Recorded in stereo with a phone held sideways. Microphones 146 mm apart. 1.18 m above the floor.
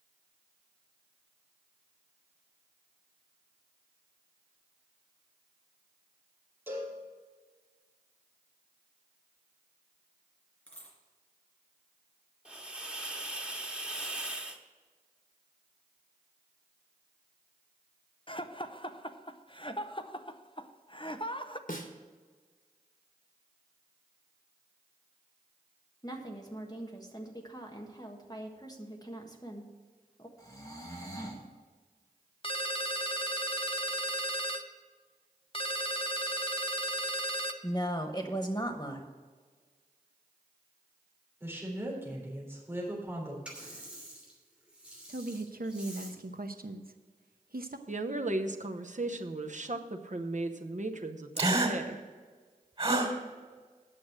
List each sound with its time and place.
6.7 s a cowbell: 15° right (ahead or behind), 5 m
10.7 s a dropped coin: 10° left (ahead or behind), 3 m
12.4 s a hiss: 5° right (ahead or behind), 1.0 m
18.3 s laughter: 35° left (ahead or behind), 0.7 m
21.7 s a snare drum: 70° left (ahead or behind), 1.2 m
26.0 s a woman speaking: 25° left (ahead or behind), 1.5 m
30.4 s snoring: 25° left (ahead or behind), 1.7 m
32.4 s a ringtone: 40° left (ahead or behind), 0.7 m
37.6 s a woman speaking: 30° left (ahead or behind), 1.0 m
41.4 s a woman speaking: 15° right (ahead or behind), 4 m
43.5 s a running tap: 5° right (ahead or behind), 3 m
45.1 s a woman speaking: 85° right, 0.9 m
47.9 s a woman speaking: 55° right (ahead or behind), 0.8 m
51.4 s a gasp: 40° right (ahead or behind), 2 m